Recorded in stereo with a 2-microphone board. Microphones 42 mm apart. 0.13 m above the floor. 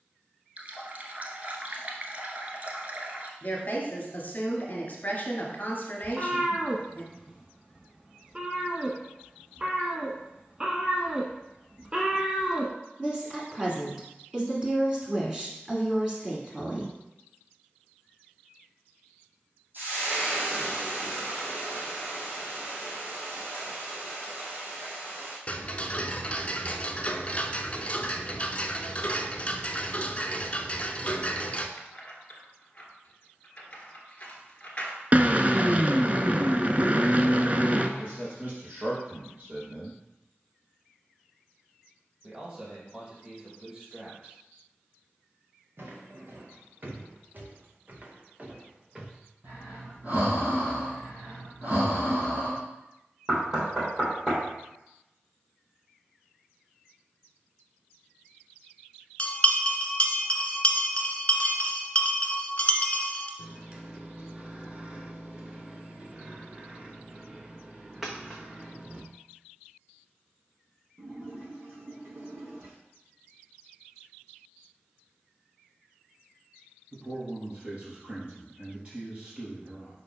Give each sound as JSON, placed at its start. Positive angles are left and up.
{"t": 0.6, "sound": "a running tap", "side_deg": -35, "distance_m": 1.1}
{"t": 3.4, "sound": "a woman speaking", "side_deg": 40, "distance_m": 2.0}
{"t": 6.0, "sound": "a cat meowing", "side_deg": -20, "distance_m": 1.7}
{"t": 13.0, "sound": "a woman speaking", "side_deg": -20, "distance_m": 1.6}
{"t": 19.7, "sound": "frying", "side_deg": -50, "distance_m": 2.5}
{"t": 25.5, "sound": "ticking", "side_deg": 30, "distance_m": 0.6}
{"t": 31.8, "sound": "keys jangling", "side_deg": 30, "distance_m": 1.4}
{"t": 35.1, "sound": "a drill", "side_deg": -35, "distance_m": 0.5}
{"t": 38.0, "sound": "a man speaking", "side_deg": -45, "distance_m": 4.0}
{"t": 42.2, "sound": "a man speaking", "side_deg": -15, "distance_m": 3.0}
{"t": 45.8, "sound": "footsteps", "side_deg": -60, "distance_m": 2.5}
{"t": 49.4, "sound": "breathing", "side_deg": -40, "distance_m": 2.5}
{"t": 53.3, "sound": "knocking", "side_deg": -25, "distance_m": 3.5}
{"t": 59.2, "sound": "a bell", "side_deg": 25, "distance_m": 1.7}
{"t": 63.4, "sound": "a microwave", "side_deg": -30, "distance_m": 1.3}
{"t": 68.0, "sound": "a dropped coin", "side_deg": -10, "distance_m": 1.8}
{"t": 71.0, "sound": "a splash", "side_deg": -50, "distance_m": 3.0}
{"t": 76.9, "sound": "a man speaking", "side_deg": -30, "distance_m": 3.5}